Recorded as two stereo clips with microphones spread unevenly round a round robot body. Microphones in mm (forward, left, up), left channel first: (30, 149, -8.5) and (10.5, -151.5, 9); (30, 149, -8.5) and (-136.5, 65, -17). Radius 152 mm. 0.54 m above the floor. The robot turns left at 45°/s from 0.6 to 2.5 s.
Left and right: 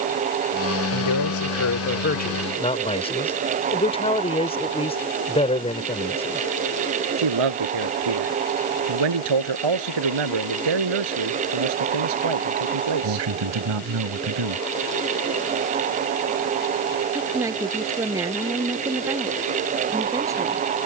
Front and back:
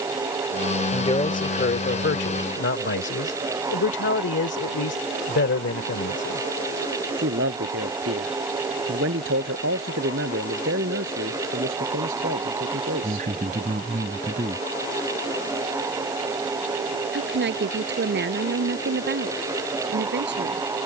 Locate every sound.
0.9 s a man speaking: 90° left; by 6.4 s 20° left
7.2 s a man speaking: 105° right
13.0 s a man speaking: 90° right
17.1 s a woman speaking: 175° right